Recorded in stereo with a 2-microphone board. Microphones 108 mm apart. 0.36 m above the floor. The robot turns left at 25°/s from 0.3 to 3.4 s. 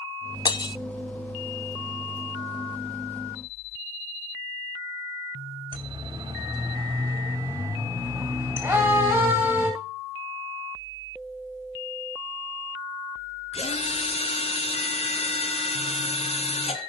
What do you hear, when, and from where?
0.5 s breaking glass: 40° left (ahead or behind), 0.6 m; by 0.8 s 45° left (ahead or behind), 0.6 m
5.7 s a siren: 45° right (ahead or behind), 2.5 m; by 9.7 s 15° right (ahead or behind), 5 m
13.5 s a drill: 80° left, 3 m